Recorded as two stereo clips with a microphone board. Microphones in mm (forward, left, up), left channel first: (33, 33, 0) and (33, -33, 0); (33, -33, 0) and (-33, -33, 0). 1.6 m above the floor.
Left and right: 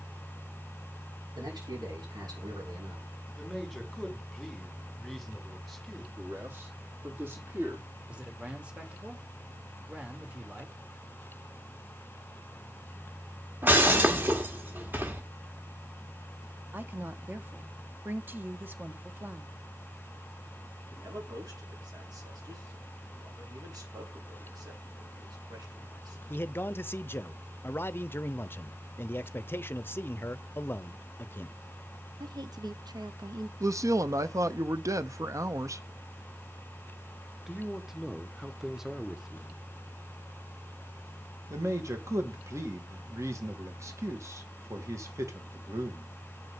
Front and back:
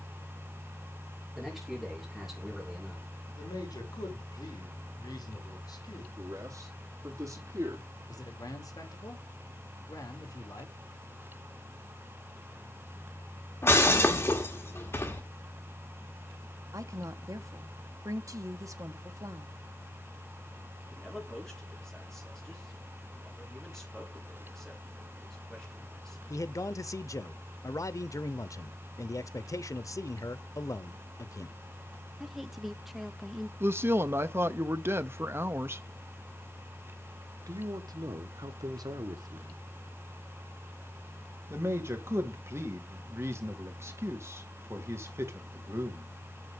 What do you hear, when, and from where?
1.3 s a man speaking: 95° right, 5.5 m
3.4 s a man speaking: straight ahead, 3.5 m
6.2 s a man speaking: 135° right, 3 m
8.1 s a man speaking: 20° right, 3 m
13.6 s breaking glass: 40° right, 1.7 m
16.7 s a woman speaking: 150° right, 1.2 m
20.9 s a man speaking: 85° right, 5.5 m
26.3 s a man speaking: 30° left, 0.6 m
32.2 s a woman speaking: 95° right, 0.9 m
33.6 s a woman speaking: 125° right, 0.8 m
37.5 s a man speaking: 175° right, 1.1 m
41.5 s a man speaking: 135° right, 2 m